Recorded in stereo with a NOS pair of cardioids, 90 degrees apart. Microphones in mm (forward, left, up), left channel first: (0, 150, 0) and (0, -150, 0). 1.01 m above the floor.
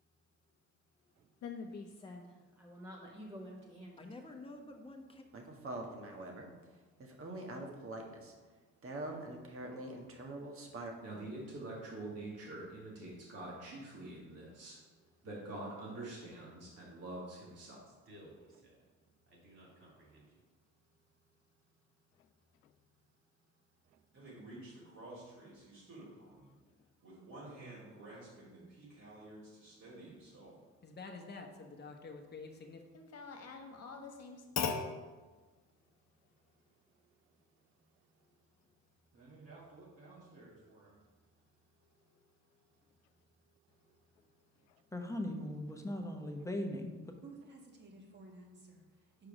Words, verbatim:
Then the beast said, I will not let you go empty-handed. I never know but one can. Michael followed him, however, if only out of politeness, down an apparently interminable spiral. Now the intellectual nature imitates God chiefly in this, that God understands and loves himself. Still, he said, I do not comprehend you. Having reached the cross trees he stood upon them, with one hand grasping the peak halyards to steady himself. As bad as that, said the doctor with grave significance. And fella Adam all the same. Then he'd have to look downstairs for him. Her honeymoon was not only waning, but Ruth hesitated for an answer.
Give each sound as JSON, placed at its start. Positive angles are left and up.
{"t": 1.4, "sound": "a woman speaking", "azimuth_deg": 60, "distance_m": 0.6}
{"t": 4.0, "sound": "a man speaking", "azimuth_deg": 20, "distance_m": 1.0}
{"t": 5.3, "sound": "a man speaking", "azimuth_deg": -45, "distance_m": 1.4}
{"t": 11.0, "sound": "a man speaking", "azimuth_deg": -60, "distance_m": 2.5}
{"t": 17.9, "sound": "a man speaking", "azimuth_deg": -45, "distance_m": 3.0}
{"t": 24.1, "sound": "a man speaking", "azimuth_deg": -70, "distance_m": 3.0}
{"t": 30.8, "sound": "a man speaking", "azimuth_deg": 35, "distance_m": 0.8}
{"t": 32.9, "sound": "a woman speaking", "azimuth_deg": 55, "distance_m": 1.3}
{"t": 34.6, "sound": "a clunk", "azimuth_deg": 60, "distance_m": 0.7}
{"t": 39.1, "sound": "a man speaking", "azimuth_deg": -60, "distance_m": 1.8}
{"t": 44.9, "sound": "a woman speaking", "azimuth_deg": 10, "distance_m": 0.9}
{"t": 47.2, "sound": "a woman speaking", "azimuth_deg": -35, "distance_m": 1.6}